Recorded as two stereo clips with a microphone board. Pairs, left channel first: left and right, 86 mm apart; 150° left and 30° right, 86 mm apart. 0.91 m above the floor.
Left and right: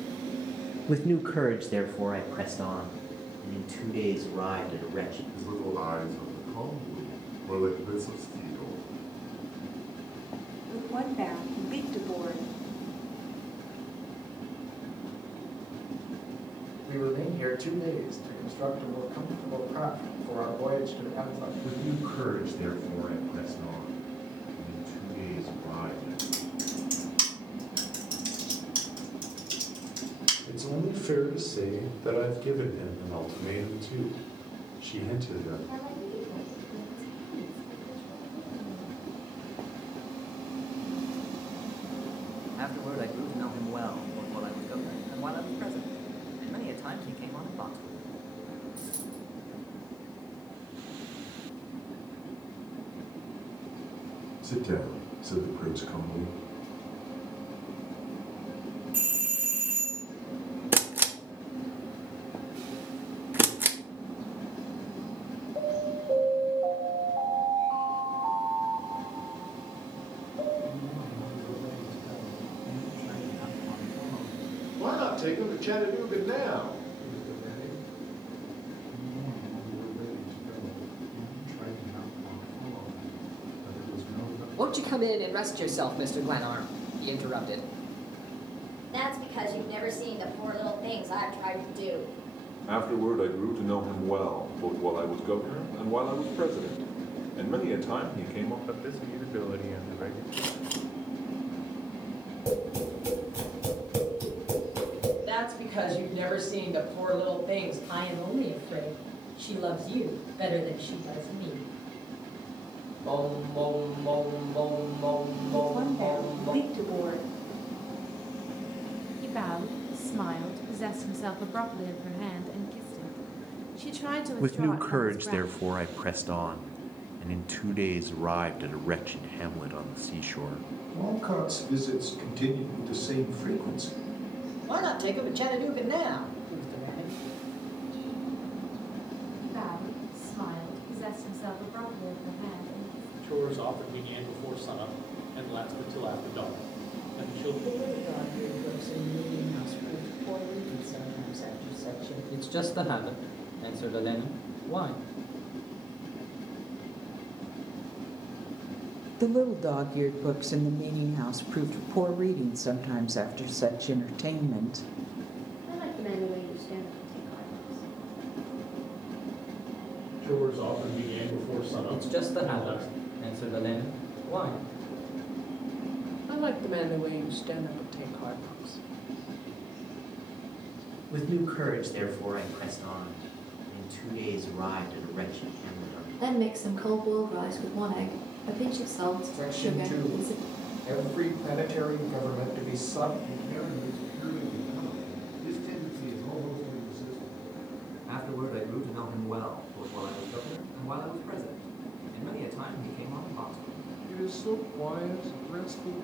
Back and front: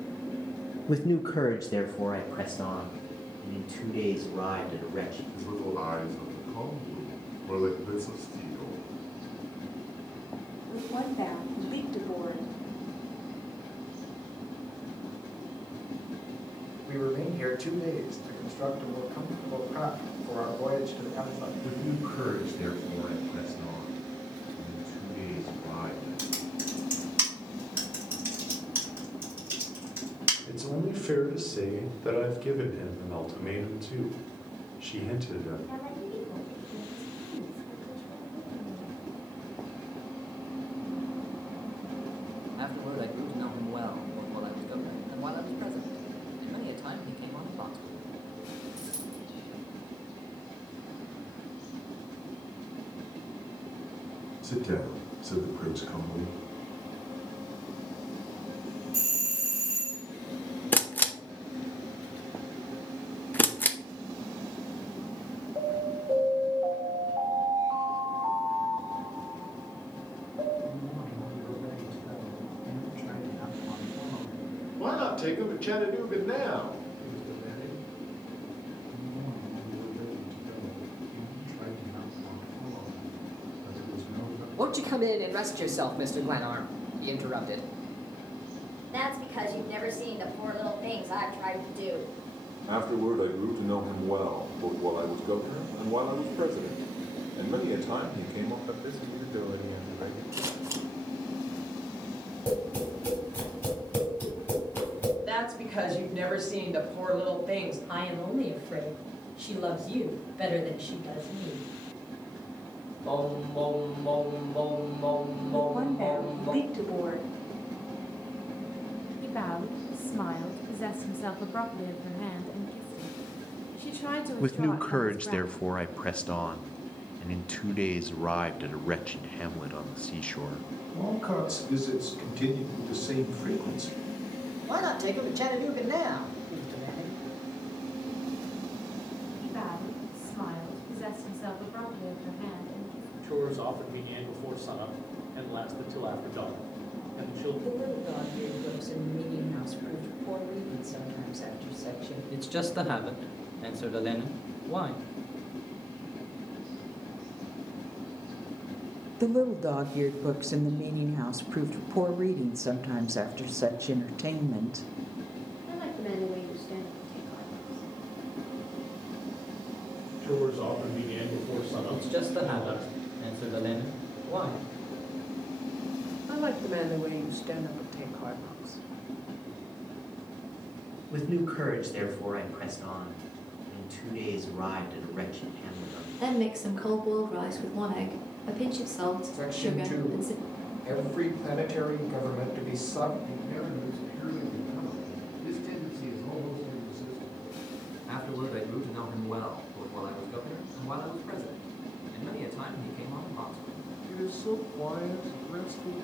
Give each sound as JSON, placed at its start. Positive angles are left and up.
{"t": 0.9, "sound": "a man speaking", "azimuth_deg": 125, "distance_m": 0.5}
{"t": 5.3, "sound": "a man speaking", "azimuth_deg": -145, "distance_m": 3.5}
{"t": 10.7, "sound": "a woman speaking", "azimuth_deg": -170, "distance_m": 1.4}
{"t": 16.9, "sound": "a man speaking", "azimuth_deg": -120, "distance_m": 3.5}
{"t": 21.6, "sound": "a man speaking", "azimuth_deg": -130, "distance_m": 4.5}
{"t": 26.2, "sound": "typing on a keyboard", "azimuth_deg": -95, "distance_m": 3.0}
{"t": 30.5, "sound": "a man speaking", "azimuth_deg": -115, "distance_m": 2.5}
{"t": 35.7, "sound": "a woman speaking", "azimuth_deg": -125, "distance_m": 4.5}
{"t": 42.6, "sound": "a man speaking", "azimuth_deg": -25, "distance_m": 1.1}
{"t": 48.8, "sound": "a dropped coin", "azimuth_deg": -115, "distance_m": 3.5}
{"t": 54.4, "sound": "a man speaking", "azimuth_deg": -120, "distance_m": 5.0}
{"t": 58.9, "sound": "a doorbell", "azimuth_deg": -30, "distance_m": 1.0}
{"t": 60.7, "sound": "a camera shutter", "azimuth_deg": -150, "distance_m": 0.7}
{"t": 65.5, "sound": "an alarm", "azimuth_deg": -75, "distance_m": 2.0}
{"t": 70.7, "sound": "a man speaking", "azimuth_deg": -130, "distance_m": 5.5}
{"t": 74.8, "sound": "a man speaking", "azimuth_deg": -135, "distance_m": 3.5}
{"t": 78.9, "sound": "a man speaking", "azimuth_deg": -70, "distance_m": 1.4}
{"t": 84.6, "sound": "a man speaking", "azimuth_deg": -70, "distance_m": 1.3}
{"t": 88.9, "sound": "a woman speaking", "azimuth_deg": -100, "distance_m": 3.0}
{"t": 92.7, "sound": "a man speaking", "azimuth_deg": -15, "distance_m": 1.8}
{"t": 98.7, "sound": "a man speaking", "azimuth_deg": -15, "distance_m": 0.7}
{"t": 100.3, "sound": "scissors", "azimuth_deg": 15, "distance_m": 1.5}
{"t": 102.5, "sound": "tapping", "azimuth_deg": -145, "distance_m": 3.5}
{"t": 105.3, "sound": "a woman speaking", "azimuth_deg": -115, "distance_m": 3.0}
{"t": 107.9, "sound": "a woman speaking", "azimuth_deg": -115, "distance_m": 4.0}
{"t": 113.0, "sound": "singing", "azimuth_deg": -125, "distance_m": 3.5}
{"t": 115.5, "sound": "a woman speaking", "azimuth_deg": -130, "distance_m": 5.5}
{"t": 119.2, "sound": "a woman speaking", "azimuth_deg": 180, "distance_m": 0.8}
{"t": 124.4, "sound": "a man speaking", "azimuth_deg": -140, "distance_m": 0.5}
{"t": 130.9, "sound": "a man speaking", "azimuth_deg": -110, "distance_m": 4.0}
{"t": 134.7, "sound": "a man speaking", "azimuth_deg": -75, "distance_m": 1.5}
{"t": 139.4, "sound": "a woman speaking", "azimuth_deg": -140, "distance_m": 5.0}
{"t": 143.2, "sound": "a man speaking", "azimuth_deg": -80, "distance_m": 1.8}
{"t": 147.6, "sound": "a woman speaking", "azimuth_deg": -120, "distance_m": 2.5}
{"t": 152.3, "sound": "a man speaking", "azimuth_deg": 60, "distance_m": 0.7}
{"t": 159.2, "sound": "a woman speaking", "azimuth_deg": -65, "distance_m": 0.7}
{"t": 165.7, "sound": "a woman speaking", "azimuth_deg": -140, "distance_m": 1.3}
{"t": 170.2, "sound": "a man speaking", "azimuth_deg": -115, "distance_m": 3.0}
{"t": 171.9, "sound": "a man speaking", "azimuth_deg": 25, "distance_m": 1.4}
{"t": 176.3, "sound": "a woman speaking", "azimuth_deg": -80, "distance_m": 1.2}
{"t": 181.1, "sound": "a man speaking", "azimuth_deg": -110, "distance_m": 4.0}
{"t": 186.2, "sound": "a woman speaking", "azimuth_deg": -110, "distance_m": 1.4}
{"t": 189.3, "sound": "a man speaking", "azimuth_deg": -115, "distance_m": 3.0}
{"t": 193.2, "sound": "a man speaking", "azimuth_deg": -140, "distance_m": 4.5}
{"t": 198.1, "sound": "a man speaking", "azimuth_deg": -140, "distance_m": 4.0}
{"t": 204.1, "sound": "a man speaking", "azimuth_deg": 150, "distance_m": 0.9}